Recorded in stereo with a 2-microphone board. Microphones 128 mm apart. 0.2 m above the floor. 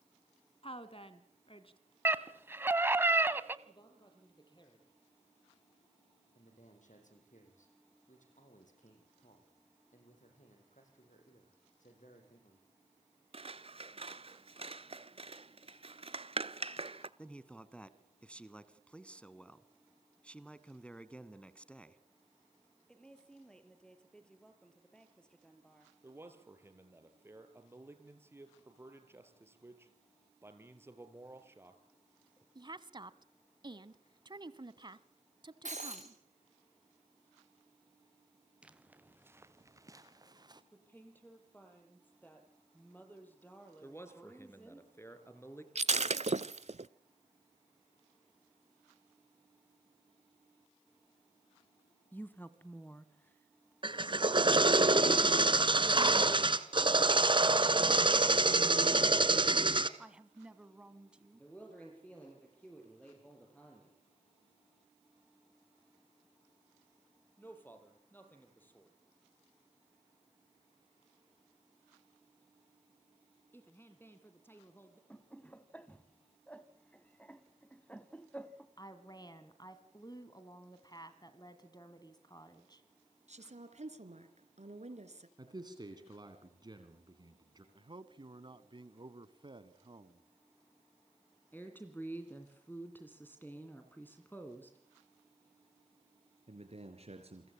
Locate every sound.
0.6 s a woman speaking: 45° left (ahead or behind), 1.7 m
2.0 s a scream: 15° right (ahead or behind), 1.0 m
3.7 s a man speaking: 35° left (ahead or behind), 5 m
6.3 s a man speaking: 75° left (ahead or behind), 7 m
13.3 s scissors: 50° right (ahead or behind), 0.7 m
17.2 s a man speaking: 10° left (ahead or behind), 1.4 m
22.9 s a woman speaking: 5° left (ahead or behind), 4 m
26.0 s a man speaking: 20° right (ahead or behind), 3.5 m
32.5 s a woman speaking: 35° right (ahead or behind), 1.2 m
35.6 s breaking glass: 70° right (ahead or behind), 5.5 m
38.6 s footsteps: 10° right (ahead or behind), 2 m; by 40.6 s 35° right (ahead or behind), 2.5 m
40.7 s a woman speaking: 15° left (ahead or behind), 5 m
43.8 s a man speaking: 20° left (ahead or behind), 3.5 m
45.8 s breaking glass: 60° right (ahead or behind), 0.6 m
52.1 s a woman speaking: 15° left (ahead or behind), 1.2 m
53.8 s a drill: 40° right (ahead or behind), 1.4 m
60.0 s a woman speaking: 5° right (ahead or behind), 1.9 m
61.3 s a man speaking: 10° left (ahead or behind), 5.5 m
67.4 s a man speaking: 15° left (ahead or behind), 5.5 m
73.5 s a woman speaking: 20° left (ahead or behind), 1.7 m
75.1 s laughter: 10° left (ahead or behind), 1.0 m
78.8 s a woman speaking: 35° left (ahead or behind), 1.8 m
83.3 s a woman speaking: 60° right (ahead or behind), 3.5 m
85.4 s a man speaking: 35° right (ahead or behind), 2.5 m
87.8 s a man speaking: 40° right (ahead or behind), 1.3 m
91.5 s a woman speaking: 15° left (ahead or behind), 2.5 m
96.5 s a man speaking: 55° right (ahead or behind), 3 m